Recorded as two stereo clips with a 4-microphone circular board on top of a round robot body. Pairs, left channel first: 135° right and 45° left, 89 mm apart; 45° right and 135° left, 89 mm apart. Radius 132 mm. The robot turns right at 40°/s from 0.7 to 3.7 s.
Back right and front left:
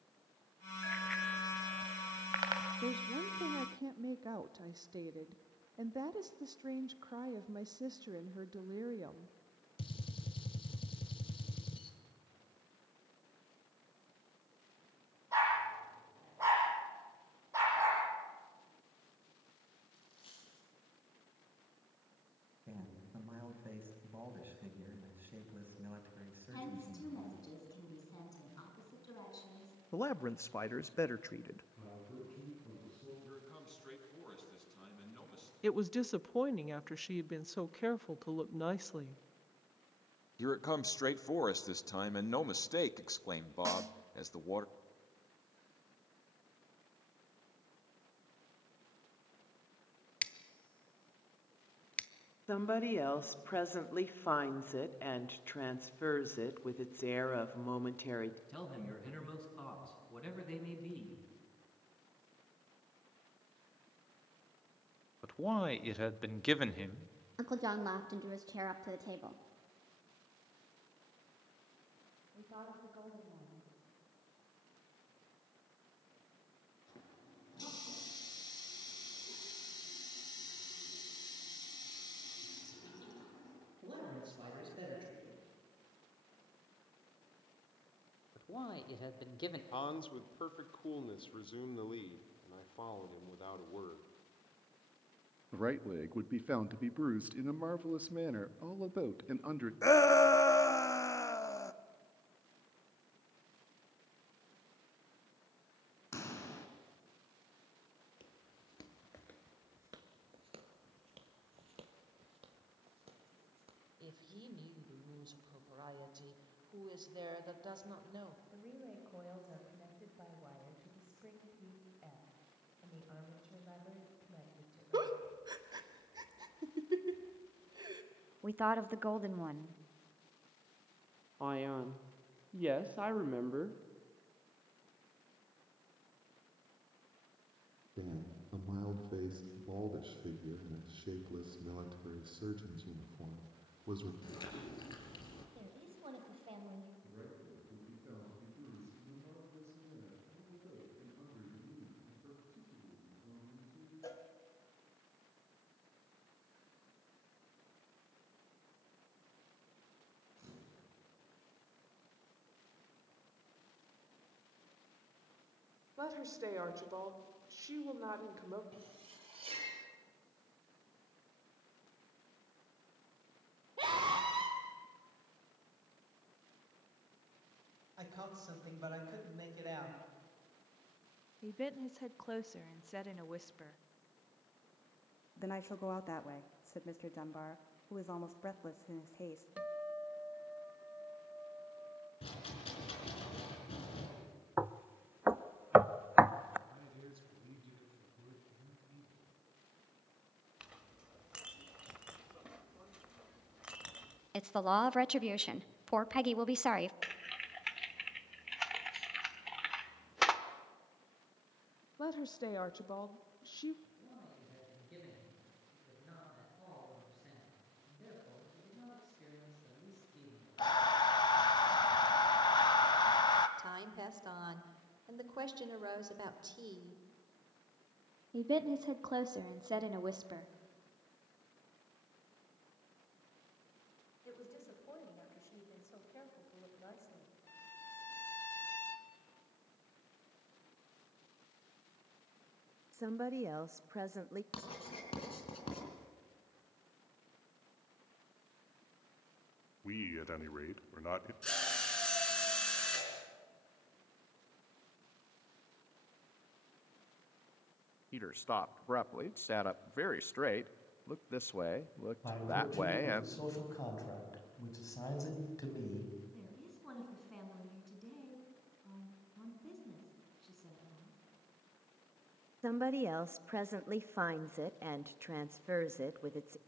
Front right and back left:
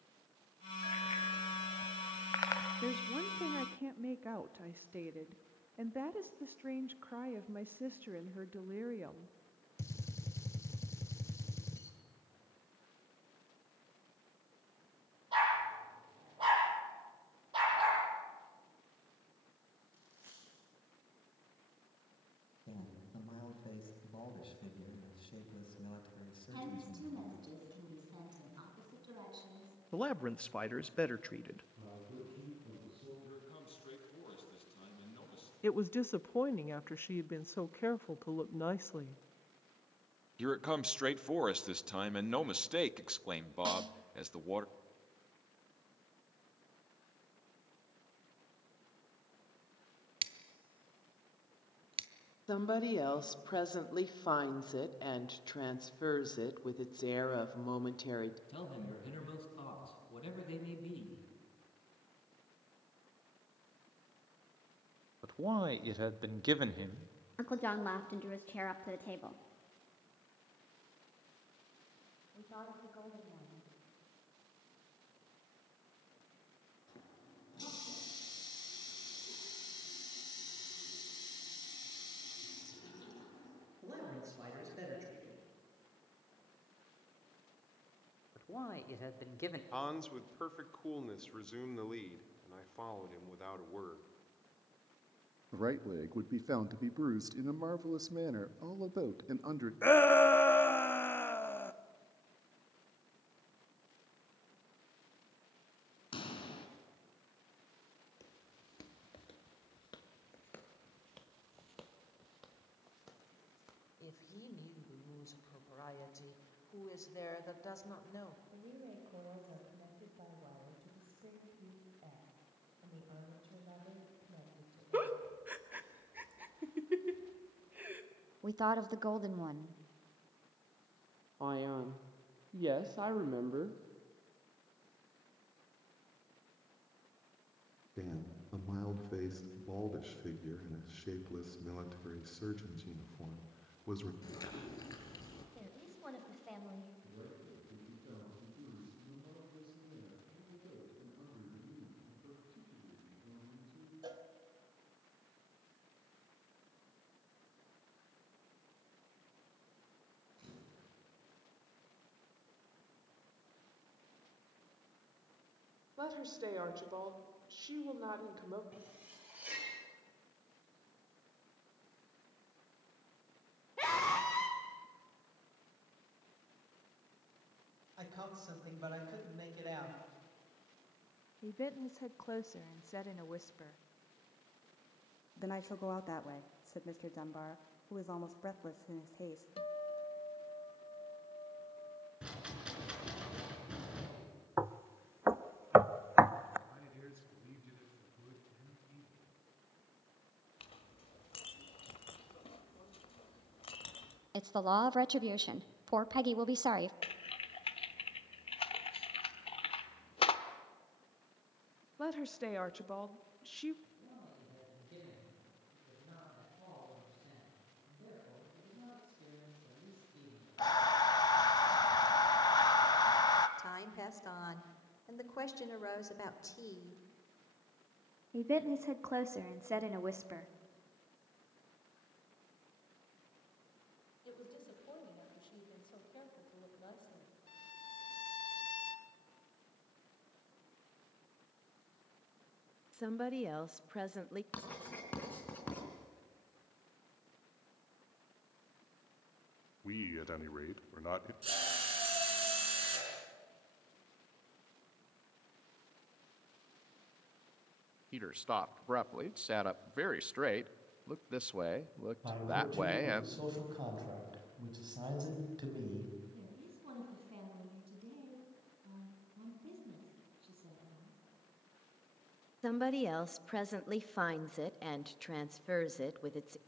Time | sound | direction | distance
0.8 | a bicycle bell | 60° right | 3 m
2.8 | a woman speaking | 35° left | 0.9 m
9.8 | a gunshot | 105° right | 1.1 m
15.3 | a dog barking | 105° left | 10 m
19.9 | a dropped coin | 160° right | 7.5 m
22.7 | a man speaking | 25° right | 4.5 m
26.5 | a woman speaking | 175° left | 7.5 m
29.9 | a man speaking | 110° right | 0.7 m
31.8 | a man speaking | 145° left | 9 m
33.2 | a man speaking | 50° right | 6.5 m
35.6 | a woman speaking | 45° right | 0.6 m
40.4 | a man speaking | 150° right | 0.9 m
43.6 | a snare drum | 100° left | 0.6 m
50.2 | scissors | 150° left | 0.9 m
52.5 | a woman speaking | 70° right | 1.5 m
58.5 | a man speaking | 55° right | 7 m
65.2 | a man speaking | 145° left | 1.0 m
67.4 | a woman speaking | 20° left | 1.2 m
72.3 | a woman speaking | 15° left | 4 m
76.9 | a running tap | 90° right | 6.5 m
83.8 | a man speaking | 80° left | 9 m
88.3 | a man speaking | 105° right | 1.6 m
89.7 | a man speaking | 130° right | 1.6 m
95.5 | a man speaking | 115° left | 1.0 m
99.8 | a shout | 100° right | 1.5 m
106.1 | a pop | 75° right | 3 m
108.2 | footsteps | 100° right | 1.0 m
114.0 | a woman speaking | 10° left | 2.5 m
118.5 | a woman speaking | 125° left | 3.5 m
124.9 | a giggle | 70° left | 2 m
128.4 | a woman speaking | 110° left | 0.9 m
131.4 | a man speaking | 115° left | 1.0 m
138.0 | a man speaking | 40° left | 2.5 m
144.2 | chewing | 95° right | 4 m
145.6 | a woman speaking | 45° left | 4 m
147.0 | a man speaking | 110° left | 9.5 m
154.0 | a cowbell | 175° left | 2 m
160.4 | a camera shutter | 105° left | 9 m
166.0 | a woman speaking | 95° left | 2.5 m
168.7 | cutlery clinking | 65° left | 9 m
173.8 | a scream | 35° left | 2.5 m
178.0 | a man speaking | 90° left | 5 m
181.4 | a woman speaking | 45° right | 0.9 m
185.4 | a woman speaking | 85° right | 0.9 m
189.6 | a guitar | 30° right | 1.5 m
192.2 | a rattle | 145° right | 5 m
194.6 | knocking | 95° left | 0.8 m
196.7 | a man speaking | 70° left | 7.5 m
200.6 | a clink | 35° right | 1.6 m
204.3 | a woman speaking | 125° left | 0.8 m
207.0 | typing on a keyboard | 40° right | 1.1 m
212.0 | a woman speaking | 130° right | 0.9 m
213.8 | a man speaking | 135° left | 8.5 m
220.6 | breathing | 90° right | 0.9 m
223.6 | a woman speaking | 5° left | 2 m
228.3 | a woman speaking | 80° left | 1.3 m
234.2 | a woman speaking | 75° right | 5 m
237.5 | a violin | 65° right | 0.7 m
242.9 | a woman speaking | 60° left | 0.6 m
244.5 | writing | 115° right | 4 m
249.8 | a man speaking | 80° right | 1.1 m
251.4 | a drill | 145° left | 6 m
258.1 | a man speaking | 160° right | 0.6 m
262.2 | a man speaking | 170° left | 5.5 m
266.3 | a woman speaking | 140° left | 6 m
272.6 | a woman speaking | 40° left | 0.8 m